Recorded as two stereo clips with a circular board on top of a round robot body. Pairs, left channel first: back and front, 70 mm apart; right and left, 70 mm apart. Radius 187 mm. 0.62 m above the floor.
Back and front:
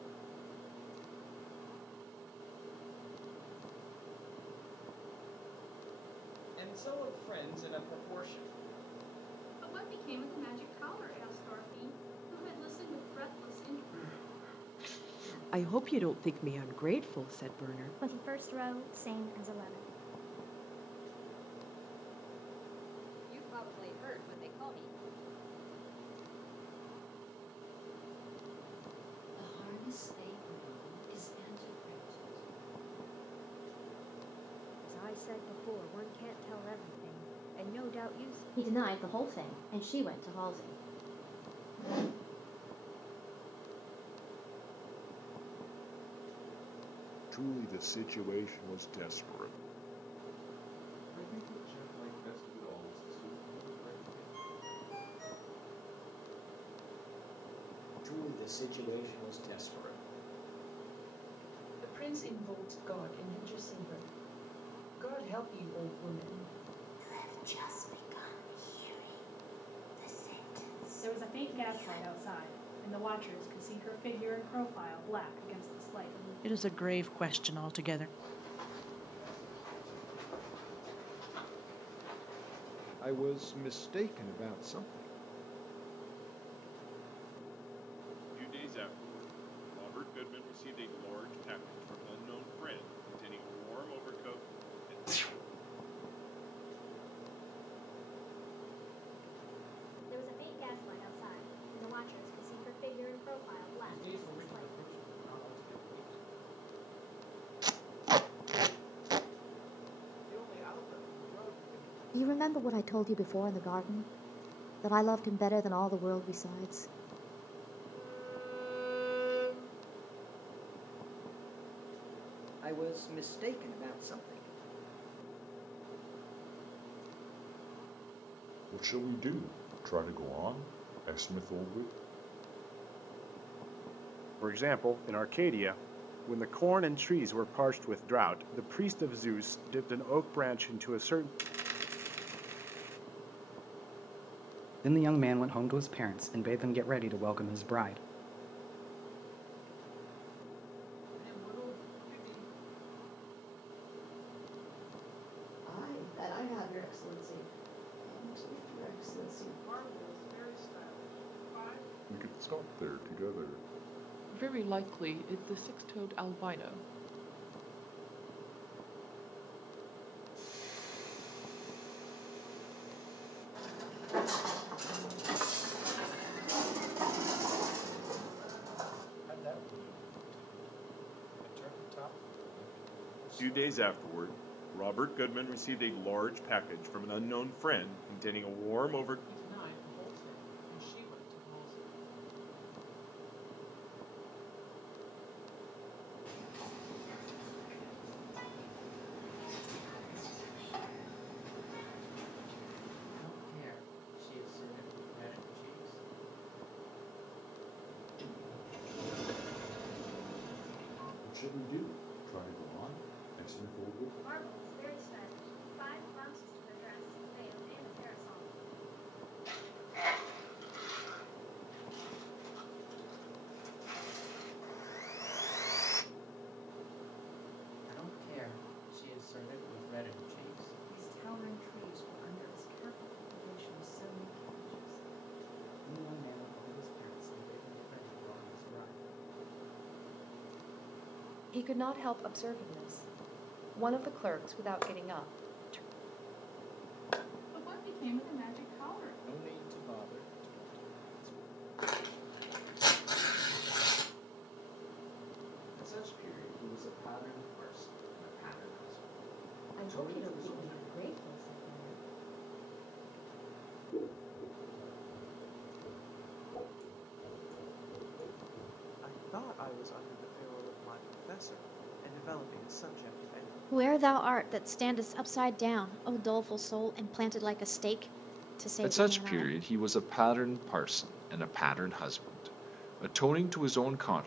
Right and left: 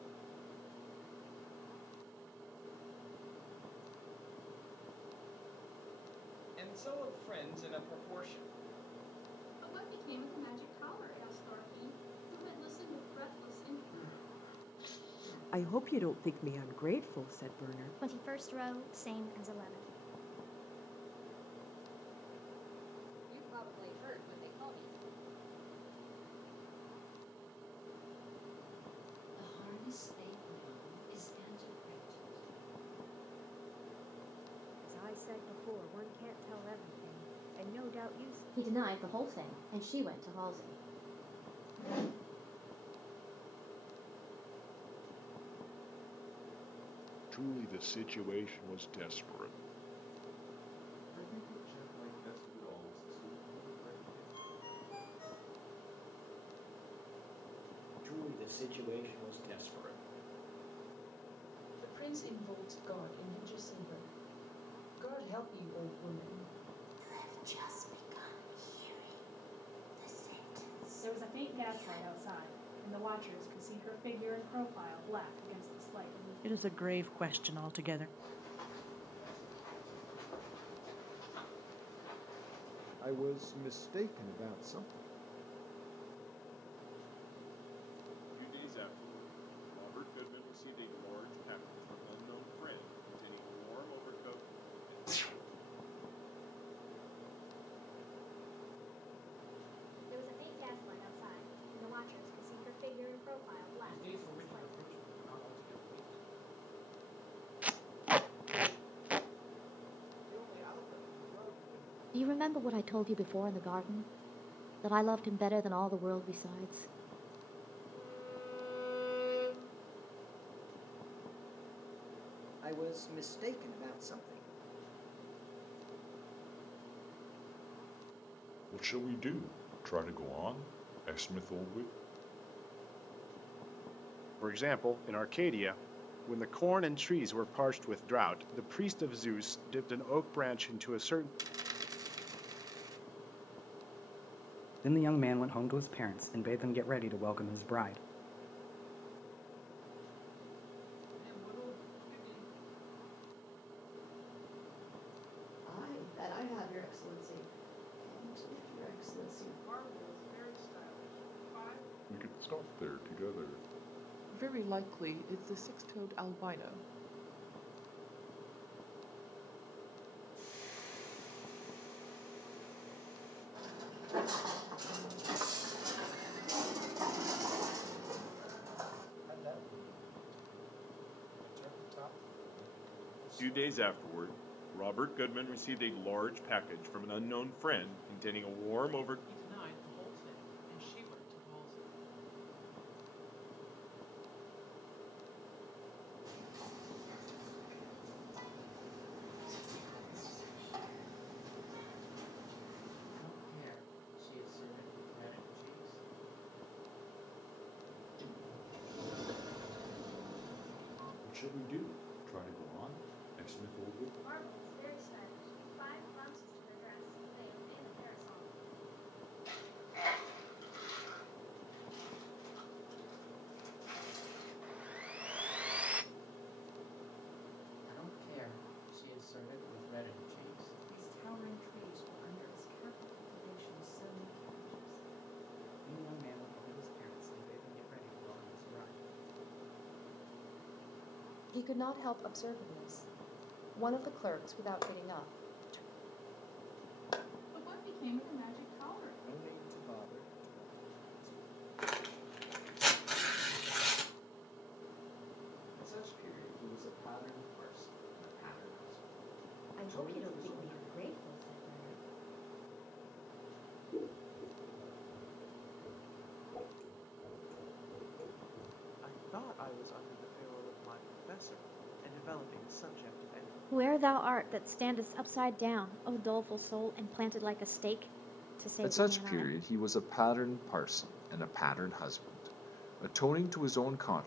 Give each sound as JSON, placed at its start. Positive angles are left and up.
{"t": 6.6, "sound": "a man speaking", "azimuth_deg": -170, "distance_m": 4.5}
{"t": 9.6, "sound": "a woman speaking", "azimuth_deg": -110, "distance_m": 4.5}
{"t": 13.9, "sound": "crying", "azimuth_deg": -90, "distance_m": 1.1}
{"t": 15.5, "sound": "a woman speaking", "azimuth_deg": -105, "distance_m": 0.6}
{"t": 18.0, "sound": "a woman speaking", "azimuth_deg": 10, "distance_m": 1.0}
{"t": 23.3, "sound": "a woman speaking", "azimuth_deg": 100, "distance_m": 3.0}
{"t": 29.4, "sound": "a woman speaking", "azimuth_deg": -125, "distance_m": 5.0}
{"t": 34.8, "sound": "a woman speaking", "azimuth_deg": 125, "distance_m": 1.3}
{"t": 38.6, "sound": "a woman speaking", "azimuth_deg": 125, "distance_m": 1.3}
{"t": 41.8, "sound": "a whoosh", "azimuth_deg": -150, "distance_m": 5.5}
{"t": 47.3, "sound": "a man speaking", "azimuth_deg": -160, "distance_m": 0.8}
{"t": 51.1, "sound": "a man speaking", "azimuth_deg": -150, "distance_m": 7.0}
{"t": 54.3, "sound": "a ringtone", "azimuth_deg": -135, "distance_m": 8.0}
{"t": 58.0, "sound": "a man speaking", "azimuth_deg": 150, "distance_m": 3.0}
{"t": 61.8, "sound": "a woman speaking", "azimuth_deg": -115, "distance_m": 3.5}
{"t": 67.0, "sound": "whispering", "azimuth_deg": 130, "distance_m": 3.0}
{"t": 71.0, "sound": "a woman speaking", "azimuth_deg": 110, "distance_m": 2.5}
{"t": 76.4, "sound": "a woman speaking", "azimuth_deg": 115, "distance_m": 0.7}
{"t": 78.2, "sound": "running footsteps", "azimuth_deg": -140, "distance_m": 5.5}
{"t": 83.0, "sound": "a man speaking", "azimuth_deg": 85, "distance_m": 0.7}
{"t": 88.4, "sound": "a man speaking", "azimuth_deg": -100, "distance_m": 1.5}
{"t": 95.1, "sound": "a gunshot", "azimuth_deg": -130, "distance_m": 7.0}
{"t": 100.1, "sound": "a woman speaking", "azimuth_deg": 130, "distance_m": 3.5}
{"t": 103.8, "sound": "a man speaking", "azimuth_deg": -150, "distance_m": 4.5}
{"t": 107.6, "sound": "tape being pulled", "azimuth_deg": 20, "distance_m": 0.7}
{"t": 110.3, "sound": "a woman speaking", "azimuth_deg": 110, "distance_m": 3.5}
{"t": 112.1, "sound": "a woman speaking", "azimuth_deg": 155, "distance_m": 0.7}
{"t": 117.9, "sound": "a violin", "azimuth_deg": -135, "distance_m": 7.0}
{"t": 122.6, "sound": "a man speaking", "azimuth_deg": 60, "distance_m": 2.0}
{"t": 128.7, "sound": "a man speaking", "azimuth_deg": 0, "distance_m": 1.3}
{"t": 134.4, "sound": "a man speaking", "azimuth_deg": 15, "distance_m": 0.6}
{"t": 141.4, "sound": "a dropped coin", "azimuth_deg": 60, "distance_m": 0.7}
{"t": 144.8, "sound": "a man speaking", "azimuth_deg": -55, "distance_m": 0.7}
{"t": 151.2, "sound": "a man speaking", "azimuth_deg": -115, "distance_m": 7.0}
{"t": 155.7, "sound": "a woman speaking", "azimuth_deg": -135, "distance_m": 3.5}
{"t": 159.6, "sound": "a woman speaking", "azimuth_deg": -150, "distance_m": 6.0}
{"t": 162.1, "sound": "a man speaking", "azimuth_deg": -30, "distance_m": 1.3}
{"t": 164.3, "sound": "a woman speaking", "azimuth_deg": 60, "distance_m": 1.1}
{"t": 170.3, "sound": "frying", "azimuth_deg": -150, "distance_m": 5.0}
{"t": 173.6, "sound": "footsteps", "azimuth_deg": 95, "distance_m": 3.0}
{"t": 179.3, "sound": "a man speaking", "azimuth_deg": 110, "distance_m": 4.5}
{"t": 183.4, "sound": "a man speaking", "azimuth_deg": -140, "distance_m": 0.9}
{"t": 189.3, "sound": "a woman speaking", "azimuth_deg": -160, "distance_m": 4.0}
{"t": 196.2, "sound": "whispering", "azimuth_deg": 115, "distance_m": 2.5}
{"t": 203.1, "sound": "a man speaking", "azimuth_deg": -130, "distance_m": 6.5}
{"t": 207.9, "sound": "a sliding door", "azimuth_deg": 100, "distance_m": 3.5}
{"t": 211.2, "sound": "a man speaking", "azimuth_deg": -175, "distance_m": 2.0}
{"t": 214.2, "sound": "a woman speaking", "azimuth_deg": -125, "distance_m": 7.0}
{"t": 219.4, "sound": "a dropped coin", "azimuth_deg": -130, "distance_m": 7.5}
{"t": 224.6, "sound": "sawing", "azimuth_deg": 155, "distance_m": 1.2}
{"t": 227.8, "sound": "a man speaking", "azimuth_deg": -130, "distance_m": 4.0}
{"t": 230.9, "sound": "a woman speaking", "azimuth_deg": -135, "distance_m": 8.0}
{"t": 235.8, "sound": "a man speaking", "azimuth_deg": -165, "distance_m": 3.0}
{"t": 241.5, "sound": "a woman speaking", "azimuth_deg": -70, "distance_m": 1.4}
{"t": 244.8, "sound": "chopping", "azimuth_deg": -105, "distance_m": 1.2}
{"t": 247.5, "sound": "a woman speaking", "azimuth_deg": -120, "distance_m": 8.0}
{"t": 249.2, "sound": "a man speaking", "azimuth_deg": -110, "distance_m": 1.4}
{"t": 251.8, "sound": "tearing paper", "azimuth_deg": -175, "distance_m": 3.0}
{"t": 255.8, "sound": "a man speaking", "azimuth_deg": -145, "distance_m": 6.5}
{"t": 259.8, "sound": "a woman speaking", "azimuth_deg": -155, "distance_m": 4.0}
{"t": 263.9, "sound": "scissors", "azimuth_deg": -165, "distance_m": 2.5}
{"t": 269.0, "sound": "a woman speaking", "azimuth_deg": -140, "distance_m": 1.5}
{"t": 273.7, "sound": "a woman speaking", "azimuth_deg": 100, "distance_m": 0.7}
{"t": 278.8, "sound": "a man speaking", "azimuth_deg": -85, "distance_m": 0.8}